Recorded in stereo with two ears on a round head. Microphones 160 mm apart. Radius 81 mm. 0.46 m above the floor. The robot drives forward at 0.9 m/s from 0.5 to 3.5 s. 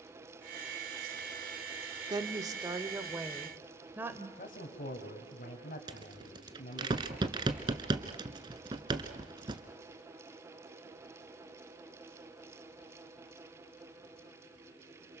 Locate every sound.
2.1 s a woman speaking: 25° right (ahead or behind), 1.0 m; by 4.3 s 15° right (ahead or behind), 1.7 m
4.4 s a man speaking: 50° left (ahead or behind), 3.5 m
5.9 s a rattle: 25° right (ahead or behind), 1.4 m